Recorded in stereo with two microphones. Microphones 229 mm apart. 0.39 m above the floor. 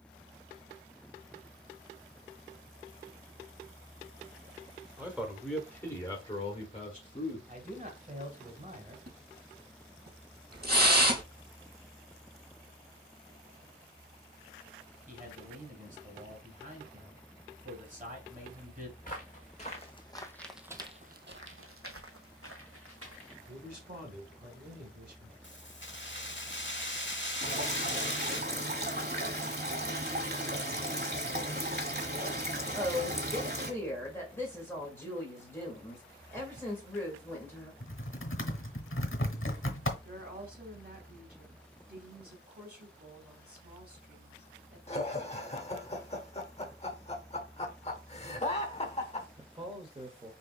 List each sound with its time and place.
5.0 s a man speaking: 10° right (ahead or behind), 1.4 m; by 7.4 s 35° left (ahead or behind), 1.7 m
7.5 s a man speaking: 35° right (ahead or behind), 1.6 m
9.1 s a splash: 45° right (ahead or behind), 3 m
15.1 s a man speaking: 35° right (ahead or behind), 2 m
19.0 s footsteps: 40° left (ahead or behind), 2.0 m; by 23.4 s 70° right (ahead or behind), 2.5 m
23.5 s a man speaking: 45° right (ahead or behind), 2 m
25.4 s keys jangling: 55° left (ahead or behind), 1.1 m
27.4 s dripping: 45° right (ahead or behind), 1.0 m
32.7 s a woman speaking: 10° left (ahead or behind), 1.7 m
37.8 s typing on a keyboard: 60° left (ahead or behind), 1.0 m
40.0 s a woman speaking: 45° right (ahead or behind), 2.5 m
44.9 s laughter: 25° left (ahead or behind), 1.1 m
49.4 s a man speaking: 25° right (ahead or behind), 0.9 m